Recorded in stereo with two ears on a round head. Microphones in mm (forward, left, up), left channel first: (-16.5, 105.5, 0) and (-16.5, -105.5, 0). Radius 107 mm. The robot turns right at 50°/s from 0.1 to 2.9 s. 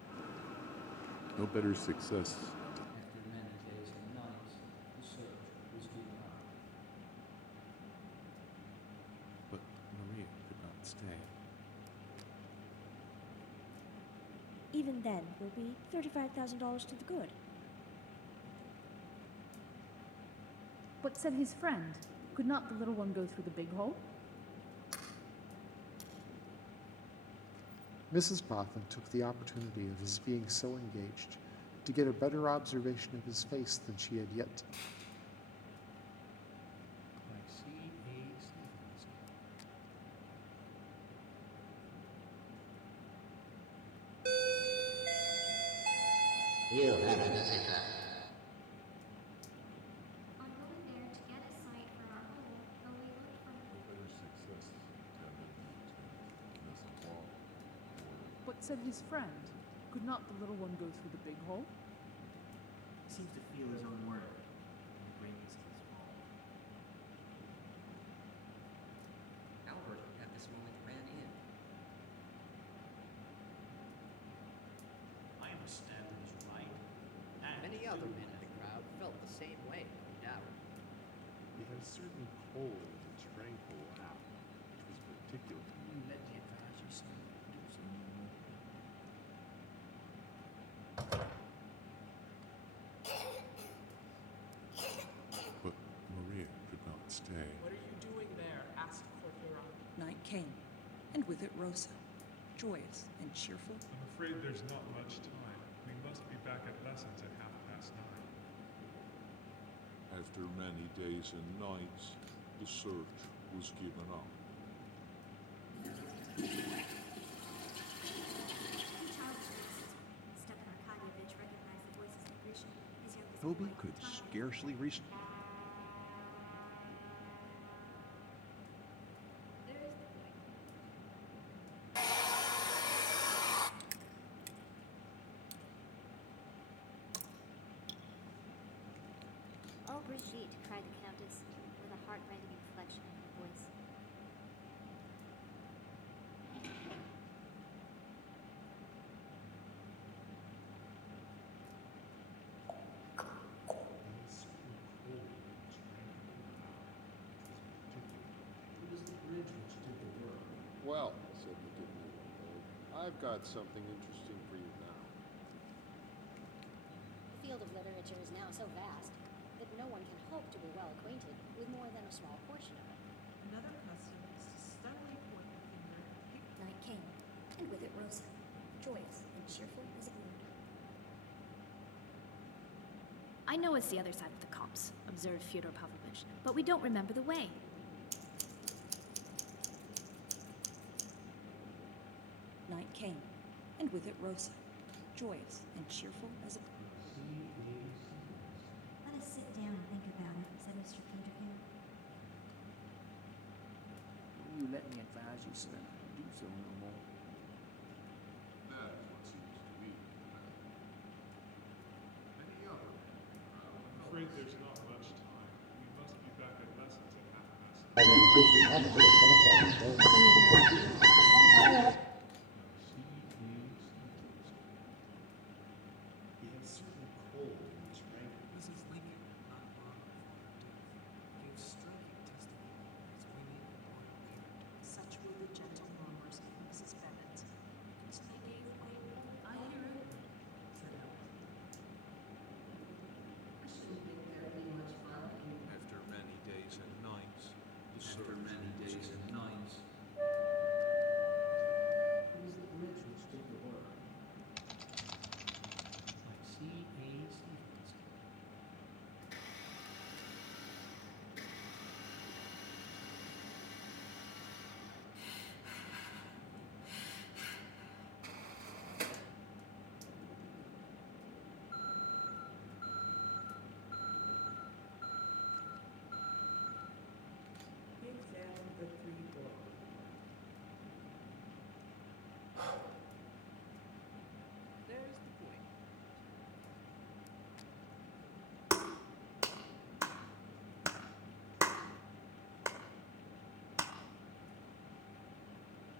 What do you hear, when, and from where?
1.4 s a man speaking: straight ahead, 0.6 m; by 2.8 s 75° left, 0.6 m
2.9 s a man speaking: 20° left (ahead or behind), 4 m
9.5 s a man speaking: 30° left (ahead or behind), 1.2 m
14.7 s a woman speaking: 30° left (ahead or behind), 0.7 m
21.0 s a woman speaking: 10° right (ahead or behind), 0.8 m
24.9 s a sliding door: centre (ahead or behind), 6.5 m
28.1 s a man speaking: 15° left (ahead or behind), 0.7 m
34.7 s a gunshot: 45° left (ahead or behind), 1.7 m
37.3 s a man speaking: 40° left (ahead or behind), 3 m
44.2 s a doorbell: 40° right (ahead or behind), 1.7 m
50.4 s a woman speaking: 80° right, 7 m
53.7 s a man speaking: 25° right (ahead or behind), 3 m
58.5 s a woman speaking: 15° left (ahead or behind), 0.8 m
63.0 s a man speaking: 75° left (ahead or behind), 4 m
69.7 s a man speaking: 50° right (ahead or behind), 3.5 m
75.4 s a man speaking: 60° right (ahead or behind), 4 m
77.6 s a man speaking: 40° left (ahead or behind), 1.5 m
81.6 s a man speaking: 5° left (ahead or behind), 1.3 m
85.7 s a man speaking: 35° left (ahead or behind), 3.5 m
91.0 s a door slam: 15° right (ahead or behind), 2 m
93.0 s a cough: 30° left (ahead or behind), 3 m
95.6 s a man speaking: 30° right (ahead or behind), 0.9 m
97.6 s a woman speaking: 60° left (ahead or behind), 2.5 m
100.0 s a woman speaking: 45° left (ahead or behind), 0.9 m
103.9 s a man speaking: 45° left (ahead or behind), 3.5 m
110.1 s a man speaking: 20° right (ahead or behind), 0.9 m
115.7 s a toilet flushing: 25° left (ahead or behind), 7.5 m
119.0 s a woman speaking: 60° left (ahead or behind), 4.5 m
123.4 s a man speaking: 5° right (ahead or behind), 0.7 m
125.1 s a trumpet: 90° right, 4.5 m
129.7 s a woman speaking: 35° left (ahead or behind), 5.5 m
131.9 s a hair dryer: 20° left (ahead or behind), 0.8 m
133.8 s crushing: 40° right (ahead or behind), 1.8 m
139.8 s a woman speaking: 10° left (ahead or behind), 1.3 m
146.4 s a drawer: 5° left (ahead or behind), 4.5 m
152.7 s ticking: 10° left (ahead or behind), 4 m
154.0 s a man speaking: 30° left (ahead or behind), 6 m
158.8 s a man speaking: 65° right (ahead or behind), 9.5 m
160.8 s a man speaking: 20° right (ahead or behind), 0.9 m
167.3 s a woman speaking: 20° right (ahead or behind), 1.4 m
173.4 s a woman speaking: 65° left (ahead or behind), 2 m
176.6 s a woman speaking: 35° right (ahead or behind), 2.5 m
183.5 s a woman speaking: 50° left (ahead or behind), 0.9 m
188.1 s scissors: 30° right (ahead or behind), 1.4 m
192.7 s a woman speaking: 30° right (ahead or behind), 1.1 m
196.8 s a man speaking: 80° right, 7.5 m
199.1 s a woman speaking: 70° left (ahead or behind), 4 m
204.3 s a man speaking: 15° right (ahead or behind), 1.2 m
208.7 s a man speaking: 70° right (ahead or behind), 5.5 m
212.3 s a man speaking: 75° right (ahead or behind), 7 m
213.8 s a man speaking: 30° right (ahead or behind), 5 m
218.0 s a scream: 15° right (ahead or behind), 1.3 m
222.5 s a man speaking: 55° left (ahead or behind), 4 m
226.4 s a man speaking: 30° right (ahead or behind), 7 m
228.5 s a man speaking: 80° left, 5 m
234.8 s a woman speaking: 75° left (ahead or behind), 5 m
239.4 s a woman speaking: 65° right (ahead or behind), 7.5 m
243.6 s a woman speaking: 70° right (ahead or behind), 7 m
245.7 s a man speaking: 65° left (ahead or behind), 1.6 m
248.0 s a man speaking: 75° right (ahead or behind), 7.5 m
250.2 s a flute: 10° right (ahead or behind), 3 m
252.3 s a man speaking: 15° right (ahead or behind), 10 m
254.6 s typing on a keyboard: 5° left (ahead or behind), 1.4 m
256.2 s a man speaking: 75° right (ahead or behind), 4.5 m
259.2 s a blender: 45° left (ahead or behind), 5.5 m
265.1 s breathing: 75° left (ahead or behind), 3.5 m
268.2 s a sliding door: 40° right (ahead or behind), 1.9 m
271.7 s an alarm: 20° left (ahead or behind), 10 m
278.0 s a woman speaking: 10° right (ahead or behind), 9.5 m
282.6 s breathing: 65° right (ahead or behind), 3 m
284.9 s a woman speaking: 35° right (ahead or behind), 1.3 m
288.7 s a clap: 15° right (ahead or behind), 1.7 m